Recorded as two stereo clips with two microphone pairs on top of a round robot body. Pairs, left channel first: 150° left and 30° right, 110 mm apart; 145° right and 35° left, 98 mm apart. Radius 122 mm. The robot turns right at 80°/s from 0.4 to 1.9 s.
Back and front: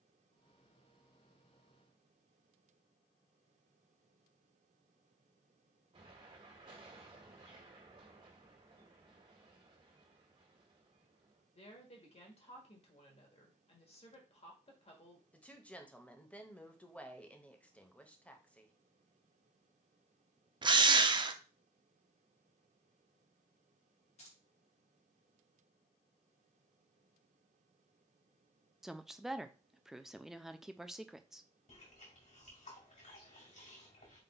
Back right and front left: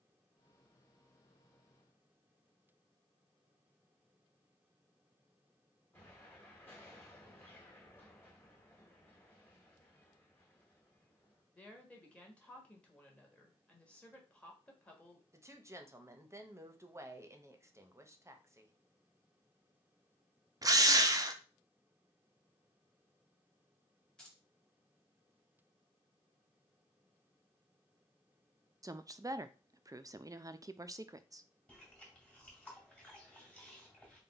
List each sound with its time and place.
5.9 s an explosion: 75° right, 1.4 m
11.6 s a woman speaking: 135° left, 1.6 m
15.3 s a woman speaking: 65° left, 0.9 m
20.6 s a drill: 5° right, 0.6 m
24.2 s keys jangling: 130° left, 1.4 m
28.8 s a woman speaking: 40° left, 0.5 m
31.7 s chewing: 135° left, 1.9 m